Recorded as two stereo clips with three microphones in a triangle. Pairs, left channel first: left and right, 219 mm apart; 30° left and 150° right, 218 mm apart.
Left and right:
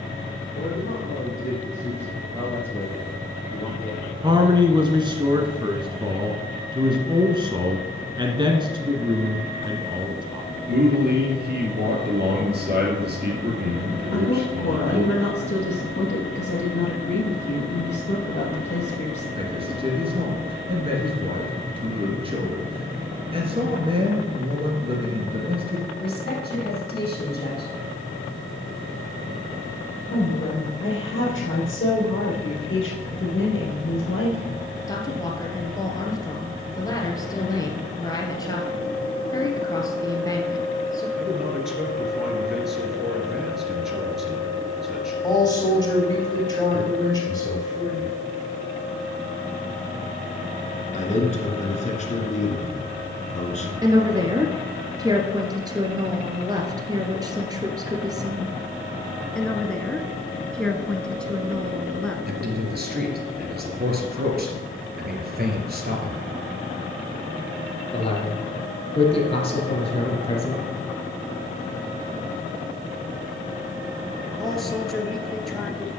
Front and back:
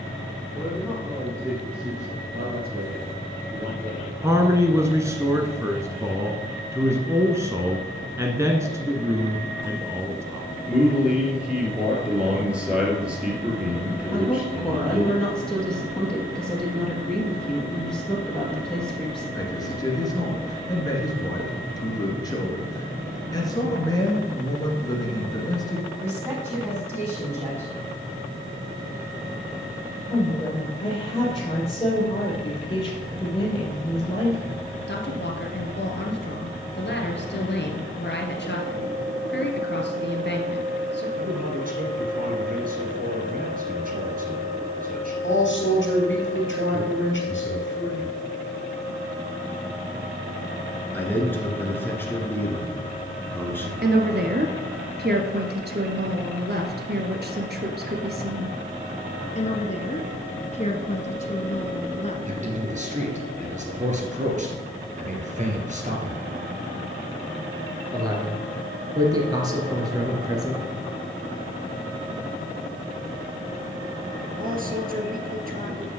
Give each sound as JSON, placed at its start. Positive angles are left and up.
{"t": 0.6, "sound": "a man speaking", "azimuth_deg": 135, "distance_m": 4.0}
{"t": 2.3, "sound": "a man speaking", "azimuth_deg": 170, "distance_m": 3.5}
{"t": 4.2, "sound": "a man speaking", "azimuth_deg": -100, "distance_m": 1.2}
{"t": 10.7, "sound": "a man speaking", "azimuth_deg": -65, "distance_m": 3.0}
{"t": 14.1, "sound": "a woman speaking", "azimuth_deg": 115, "distance_m": 2.5}
{"t": 19.4, "sound": "a man speaking", "azimuth_deg": -35, "distance_m": 2.5}
{"t": 25.9, "sound": "a woman speaking", "azimuth_deg": 135, "distance_m": 5.5}
{"t": 30.1, "sound": "a woman speaking", "azimuth_deg": 100, "distance_m": 3.0}
{"t": 34.9, "sound": "a woman speaking", "azimuth_deg": 20, "distance_m": 1.9}
{"t": 41.2, "sound": "a man speaking", "azimuth_deg": 180, "distance_m": 2.0}
{"t": 45.2, "sound": "a man speaking", "azimuth_deg": 20, "distance_m": 3.5}
{"t": 50.9, "sound": "a man speaking", "azimuth_deg": 105, "distance_m": 1.8}
{"t": 53.8, "sound": "a woman speaking", "azimuth_deg": -160, "distance_m": 1.6}
{"t": 59.4, "sound": "a woman speaking", "azimuth_deg": 5, "distance_m": 1.2}
{"t": 62.3, "sound": "a man speaking", "azimuth_deg": -105, "distance_m": 2.5}
{"t": 67.9, "sound": "a man speaking", "azimuth_deg": 145, "distance_m": 2.5}
{"t": 74.4, "sound": "a man speaking", "azimuth_deg": 180, "distance_m": 1.7}